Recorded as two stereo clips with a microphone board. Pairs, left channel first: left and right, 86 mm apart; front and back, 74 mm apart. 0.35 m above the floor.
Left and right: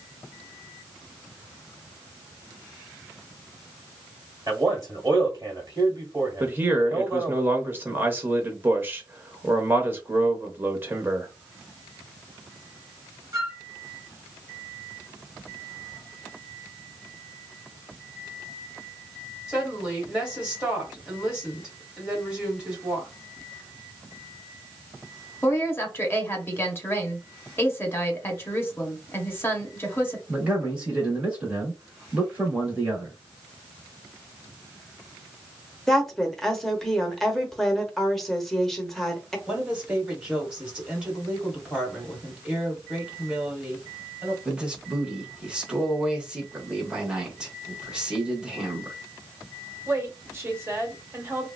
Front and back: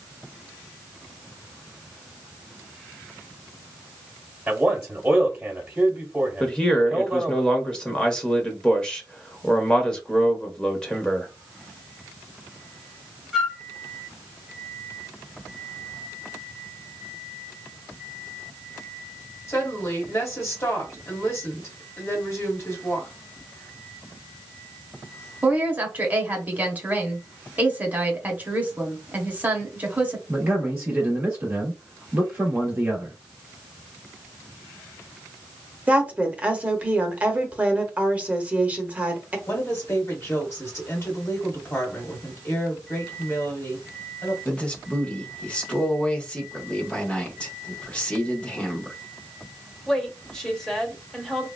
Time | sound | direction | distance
4.5 | a man speaking | 110° right | 1.4 m
6.4 | a man speaking | 65° right | 0.9 m
13.3 | a flute | 105° right | 0.9 m
19.5 | a woman speaking | 20° right | 1.7 m
25.4 | a woman speaking | 135° left | 1.0 m
30.3 | a man speaking | 150° right | 1.7 m
35.9 | a woman speaking | 170° left | 0.8 m
39.5 | a woman speaking | 15° right | 1.8 m
44.5 | a man speaking | 40° right | 0.8 m
49.9 | a woman speaking | 75° right | 1.3 m